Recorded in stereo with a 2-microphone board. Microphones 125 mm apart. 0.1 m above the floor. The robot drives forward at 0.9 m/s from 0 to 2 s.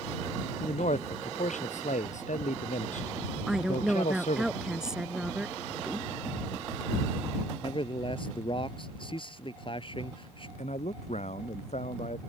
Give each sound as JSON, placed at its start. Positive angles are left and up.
{"t": 0.6, "sound": "a man speaking", "side_deg": 70}
{"t": 3.5, "sound": "a woman speaking", "side_deg": -5}
{"t": 7.6, "sound": "a man speaking", "side_deg": 45}
{"t": 10.6, "sound": "a man speaking", "side_deg": 65}